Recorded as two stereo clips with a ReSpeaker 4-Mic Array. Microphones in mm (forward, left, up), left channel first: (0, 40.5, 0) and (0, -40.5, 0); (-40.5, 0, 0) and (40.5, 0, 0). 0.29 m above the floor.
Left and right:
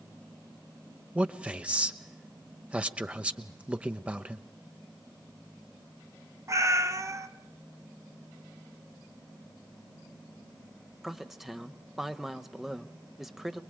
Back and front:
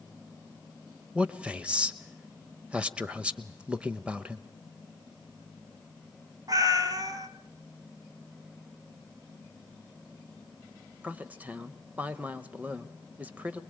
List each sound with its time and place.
1.1 s a man speaking: 50° right, 0.9 m
6.5 s a cat meowing: 40° right, 1.4 m
11.0 s a man speaking: 15° right, 0.9 m